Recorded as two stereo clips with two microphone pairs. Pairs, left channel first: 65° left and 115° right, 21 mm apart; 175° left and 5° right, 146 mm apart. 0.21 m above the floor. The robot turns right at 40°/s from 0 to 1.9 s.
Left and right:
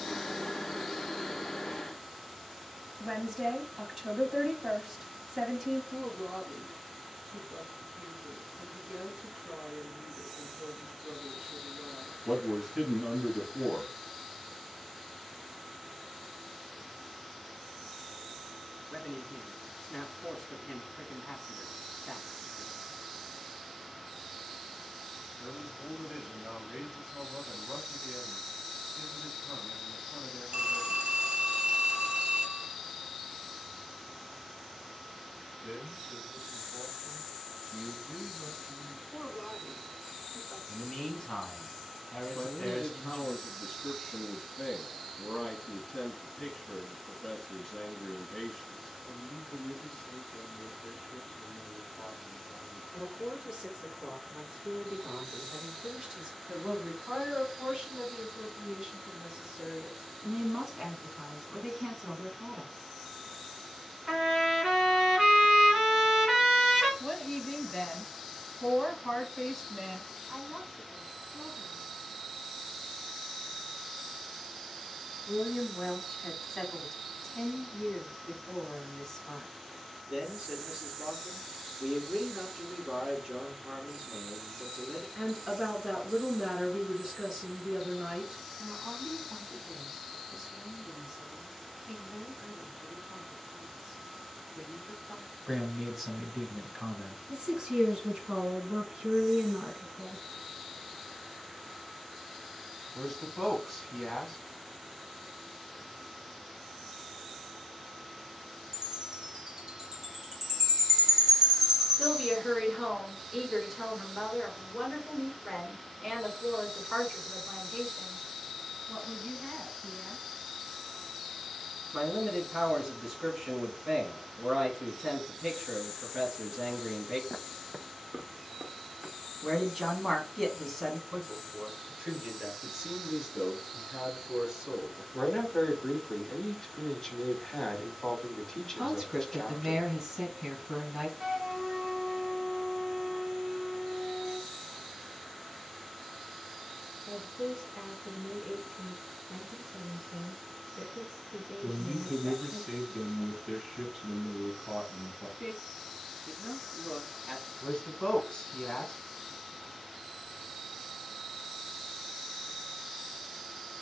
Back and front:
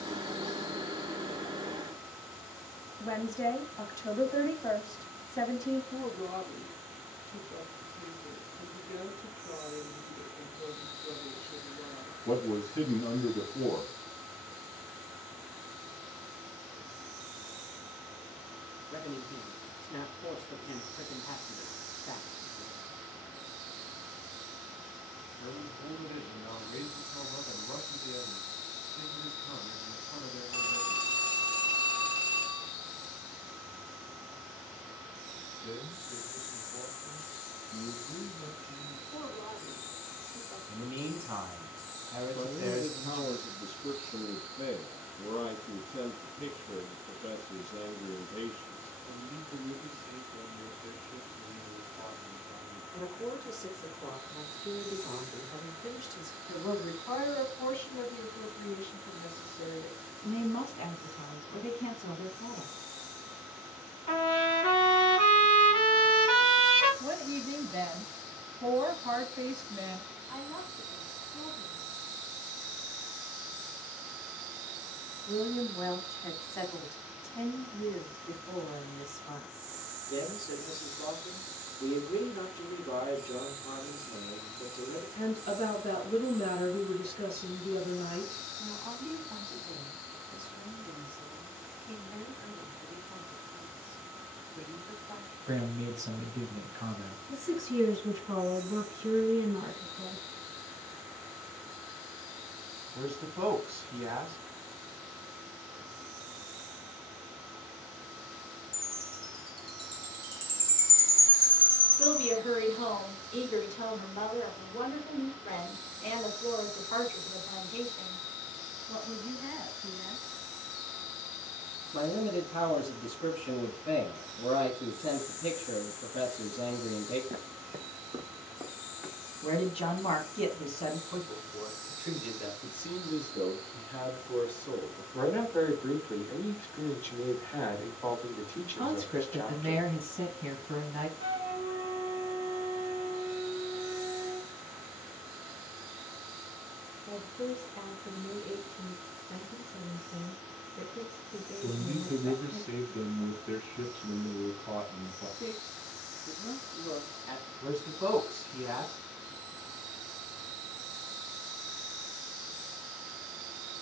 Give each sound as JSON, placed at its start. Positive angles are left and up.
{"t": 3.0, "sound": "a woman speaking", "azimuth_deg": -150, "distance_m": 1.0}
{"t": 5.9, "sound": "a woman speaking", "azimuth_deg": -130, "distance_m": 1.9}
{"t": 12.2, "sound": "a man speaking", "azimuth_deg": -170, "distance_m": 1.1}
{"t": 18.9, "sound": "a man speaking", "azimuth_deg": 140, "distance_m": 1.9}
{"t": 25.4, "sound": "a man speaking", "azimuth_deg": -120, "distance_m": 1.9}
{"t": 30.5, "sound": "a phone ringing", "azimuth_deg": -125, "distance_m": 2.5}
{"t": 35.6, "sound": "a man speaking", "azimuth_deg": -135, "distance_m": 2.5}
{"t": 39.1, "sound": "a woman speaking", "azimuth_deg": 125, "distance_m": 1.3}
{"t": 40.7, "sound": "a man speaking", "azimuth_deg": 50, "distance_m": 1.5}
{"t": 42.3, "sound": "a man speaking", "azimuth_deg": 155, "distance_m": 2.5}
{"t": 49.1, "sound": "a man speaking", "azimuth_deg": 80, "distance_m": 1.3}
{"t": 52.9, "sound": "a woman speaking", "azimuth_deg": -125, "distance_m": 2.5}
{"t": 56.5, "sound": "a woman speaking", "azimuth_deg": -120, "distance_m": 1.7}
{"t": 60.2, "sound": "a woman speaking", "azimuth_deg": -175, "distance_m": 1.9}
{"t": 64.1, "sound": "a trumpet", "azimuth_deg": -150, "distance_m": 1.9}
{"t": 67.0, "sound": "a woman speaking", "azimuth_deg": -25, "distance_m": 1.3}
{"t": 70.3, "sound": "a woman speaking", "azimuth_deg": -115, "distance_m": 1.4}
{"t": 75.3, "sound": "a woman speaking", "azimuth_deg": 120, "distance_m": 1.2}
{"t": 80.1, "sound": "a man speaking", "azimuth_deg": -135, "distance_m": 2.5}
{"t": 85.2, "sound": "a woman speaking", "azimuth_deg": -160, "distance_m": 2.0}
{"t": 88.6, "sound": "a woman speaking", "azimuth_deg": -65, "distance_m": 1.0}
{"t": 95.5, "sound": "a man speaking", "azimuth_deg": -25, "distance_m": 1.1}
{"t": 97.3, "sound": "a woman speaking", "azimuth_deg": -60, "distance_m": 1.7}
{"t": 102.9, "sound": "a man speaking", "azimuth_deg": -50, "distance_m": 1.6}
{"t": 108.7, "sound": "a chime", "azimuth_deg": -150, "distance_m": 1.3}
{"t": 112.0, "sound": "a woman speaking", "azimuth_deg": 175, "distance_m": 2.0}
{"t": 118.9, "sound": "a woman speaking", "azimuth_deg": -55, "distance_m": 1.6}
{"t": 121.9, "sound": "a man speaking", "azimuth_deg": -155, "distance_m": 2.0}
{"t": 127.3, "sound": "footsteps", "azimuth_deg": 5, "distance_m": 0.7}
{"t": 129.4, "sound": "a man speaking", "azimuth_deg": 170, "distance_m": 1.2}
{"t": 131.1, "sound": "a man speaking", "azimuth_deg": -85, "distance_m": 1.9}
{"t": 132.6, "sound": "a man speaking", "azimuth_deg": -115, "distance_m": 1.5}
{"t": 135.1, "sound": "a man speaking", "azimuth_deg": 125, "distance_m": 1.1}
{"t": 138.8, "sound": "a woman speaking", "azimuth_deg": -70, "distance_m": 1.6}
{"t": 141.2, "sound": "a flute", "azimuth_deg": -130, "distance_m": 1.9}
{"t": 147.1, "sound": "a woman speaking", "azimuth_deg": 170, "distance_m": 1.7}
{"t": 151.6, "sound": "a man speaking", "azimuth_deg": -70, "distance_m": 1.5}
{"t": 155.4, "sound": "a man speaking", "azimuth_deg": -135, "distance_m": 1.8}
{"t": 157.6, "sound": "a man speaking", "azimuth_deg": 45, "distance_m": 1.5}